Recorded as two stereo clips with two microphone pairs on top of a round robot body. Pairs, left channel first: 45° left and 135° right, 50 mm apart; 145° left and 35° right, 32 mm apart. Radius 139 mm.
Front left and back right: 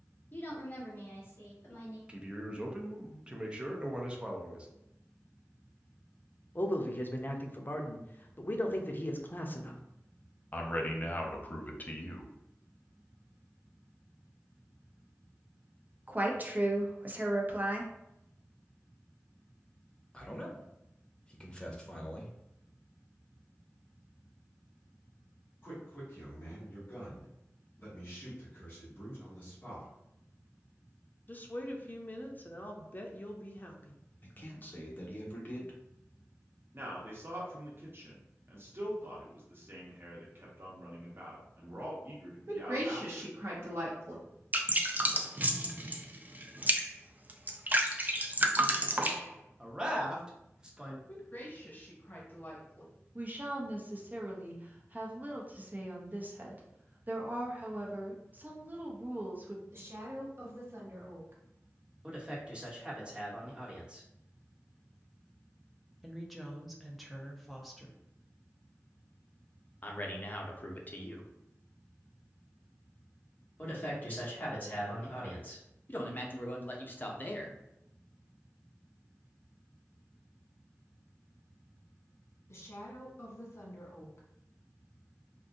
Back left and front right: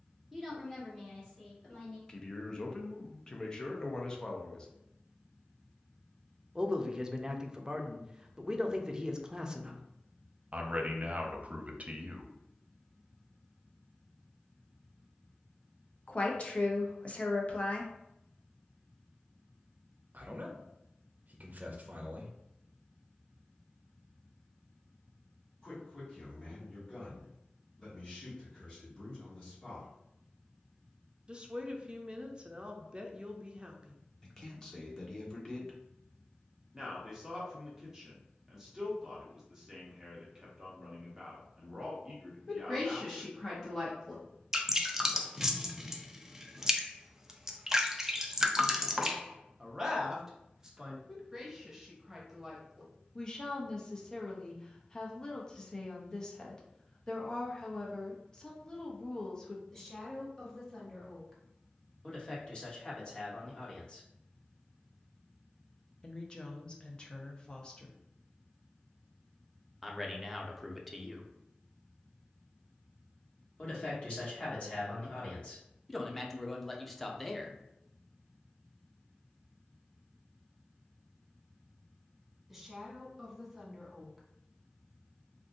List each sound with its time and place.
0.3 s a woman speaking: 60° left, 0.9 m; by 2.0 s 90° left, 2 m
2.1 s a man speaking: 175° left, 0.8 m
6.5 s a man speaking: 30° left, 0.7 m
10.5 s a man speaking: straight ahead, 0.8 m
16.1 s a woman speaking: straight behind, 0.8 m
20.1 s a man speaking: 25° right, 0.7 m
25.6 s a man speaking: 100° left, 1.8 m
31.3 s a woman speaking: 15° left, 0.6 m
34.2 s a man speaking: 85° left, 1.2 m
36.7 s a man speaking: 115° right, 1.0 m
42.5 s a woman speaking: 150° right, 0.9 m
44.5 s dripping: 115° right, 0.6 m
49.6 s a man speaking: 105° right, 1.0 m
51.1 s a woman speaking: 40° left, 1.1 m
53.1 s a woman speaking: 165° right, 0.9 m
59.7 s a woman speaking: 150° right, 1.3 m
62.0 s a man speaking: 170° left, 1.5 m
66.0 s a woman speaking: 140° left, 0.9 m
69.8 s a man speaking: 60° left, 0.8 m
73.6 s a man speaking: 100° left, 1.7 m
75.9 s a man speaking: 70° left, 0.8 m
82.5 s a woman speaking: 50° left, 1.3 m